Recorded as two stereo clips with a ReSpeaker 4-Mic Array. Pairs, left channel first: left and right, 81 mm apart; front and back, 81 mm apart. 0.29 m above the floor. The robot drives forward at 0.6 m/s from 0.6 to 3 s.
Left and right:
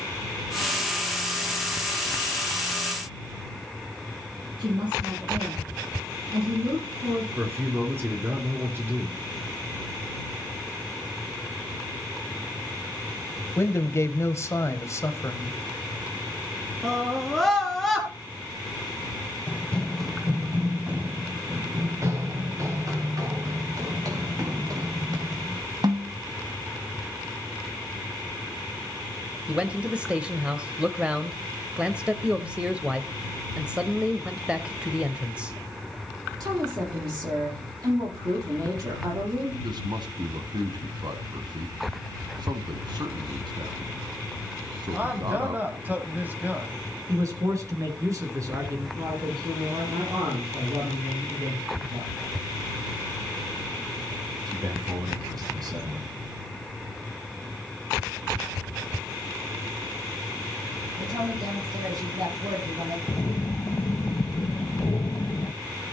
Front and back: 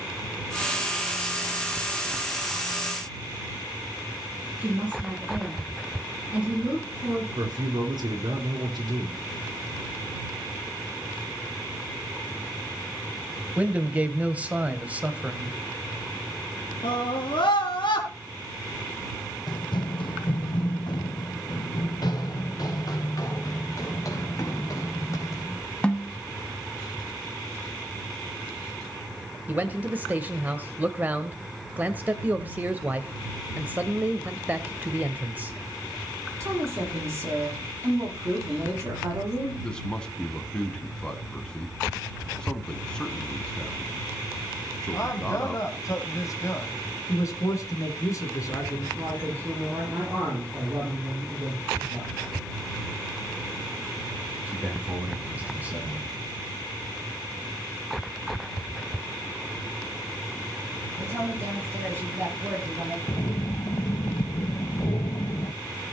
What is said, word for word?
You must have air. And he moved forward. For a few moments, he did not know what to do. Wyndham gave no sign of suffering. Ah! He went into the station house, looked round, glanced at the overseer's wife, and suddenly went back to the entrance. Tell me something, sir, and we'll prove the Major utterly. This must be Lafitte, thought Percy. Something certainly is happening. So I'm done up toting this gun. He was forced to make use of this argument while I could humor my arms by rubbing them against the gun. He bent forward and kissed him suddenly. Tell me downstairs you've got word to my husband.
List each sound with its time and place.
4.6 s a woman speaking: 110° right, 10 m
7.3 s a man speaking: 150° right, 3.5 m
13.6 s a man speaking: 115° left, 1.4 m
16.8 s a scream: straight ahead, 3.5 m
19.5 s running footsteps: 25° left, 0.8 m; by 25.6 s 50° right, 4 m
25.8 s a snare drum: 75° right, 0.9 m
29.5 s a man speaking: 150° right, 1.0 m
36.4 s a woman speaking: 125° right, 8 m
39.6 s a man speaking: 80° right, 1.9 m
44.9 s a man speaking: 30° right, 2 m
47.1 s a man speaking: 45° right, 4 m
49.0 s a man speaking: 125° right, 7 m
54.5 s a man speaking: 110° right, 2.5 m
61.0 s a woman speaking: 120° right, 6.5 m
63.1 s breathing: 40° left, 0.5 m